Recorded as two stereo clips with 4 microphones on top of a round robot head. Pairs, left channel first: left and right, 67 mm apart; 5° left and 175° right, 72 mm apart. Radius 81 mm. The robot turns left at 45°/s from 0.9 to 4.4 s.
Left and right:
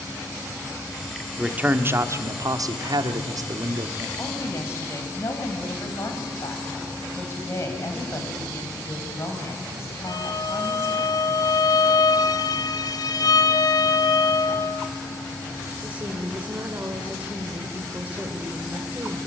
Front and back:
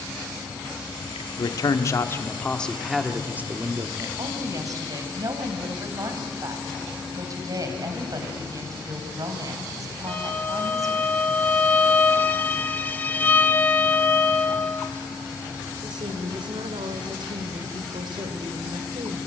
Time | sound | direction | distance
1.4 | a man speaking | 15° right | 1.5 m
4.2 | a woman speaking | 155° left | 4 m
10.1 | a violin | 70° left | 0.9 m
15.8 | a woman speaking | 160° right | 2.5 m